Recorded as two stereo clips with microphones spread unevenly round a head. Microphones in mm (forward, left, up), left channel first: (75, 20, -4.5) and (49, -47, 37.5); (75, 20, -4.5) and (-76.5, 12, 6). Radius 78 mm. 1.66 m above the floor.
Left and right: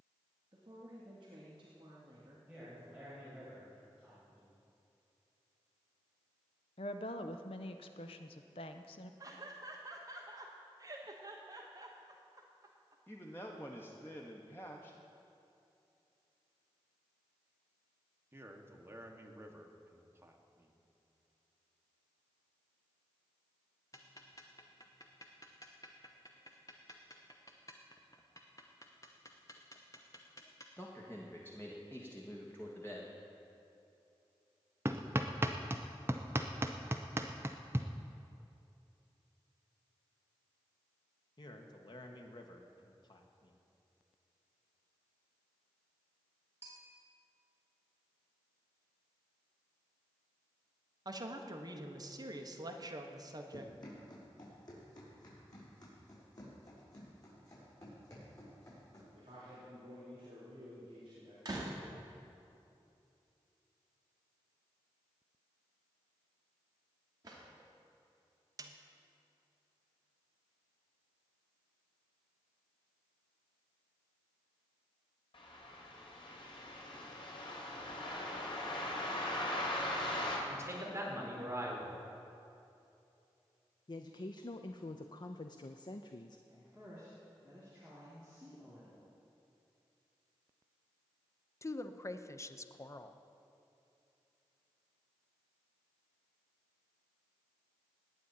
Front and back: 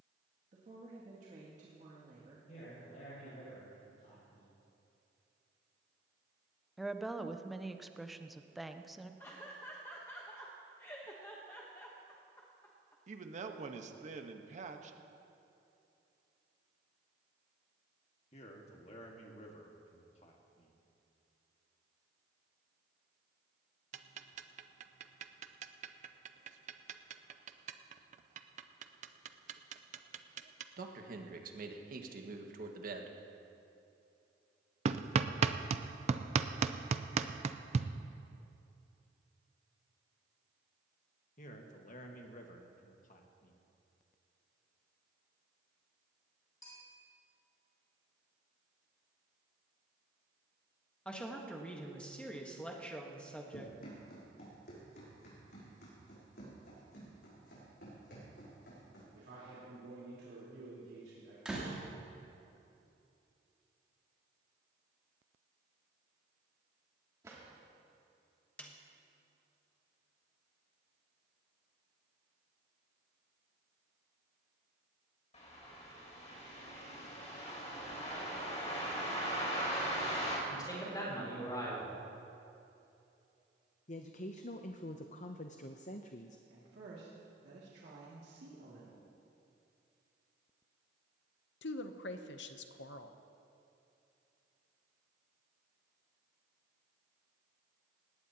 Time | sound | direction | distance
0.5 | a woman speaking | 130° right | 2.5 m
2.5 | a man speaking | 35° right | 5 m
6.8 | a woman speaking | 100° left | 0.7 m
9.2 | laughter | 75° right | 1.0 m
13.1 | a man speaking | 140° left | 1.2 m
18.3 | a man speaking | 50° right | 1.7 m
23.9 | ticking | 155° left | 0.6 m
30.8 | a man speaking | 155° left | 1.6 m
34.9 | hammering | 140° right | 0.5 m
41.4 | a man speaking | 45° left | 1.6 m
46.6 | a bell | 65° right | 4 m
51.0 | a woman speaking | 80° right | 1.3 m
53.5 | running footsteps | 35° left | 5.5 m
59.1 | a man speaking | 150° right | 4 m
61.5 | a door slam | 90° right | 3 m
67.2 | a drawer | 105° right | 2.5 m
68.6 | a snare drum | 80° right | 1.2 m
75.3 | a bird | 50° left | 3 m
80.5 | a man speaking | 65° right | 4.5 m
83.9 | a woman speaking | 45° left | 0.7 m
86.5 | a woman speaking | 170° left | 2.5 m
91.6 | a woman speaking | 15° left | 0.8 m